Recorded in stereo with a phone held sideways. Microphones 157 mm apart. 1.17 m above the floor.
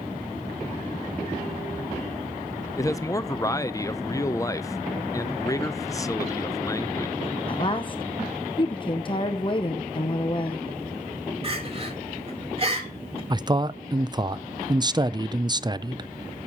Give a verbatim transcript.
It has more variety of real life and greater facility of language. At last, he became tired of waiting and went away. I thought and thought and studied and studied.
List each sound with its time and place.
2.8 s a man speaking: 20° left (ahead or behind), 0.6 m
7.5 s a woman speaking: 35° left (ahead or behind), 0.9 m
11.4 s crying: 40° right (ahead or behind), 2 m
13.3 s a man speaking: 25° right (ahead or behind), 0.5 m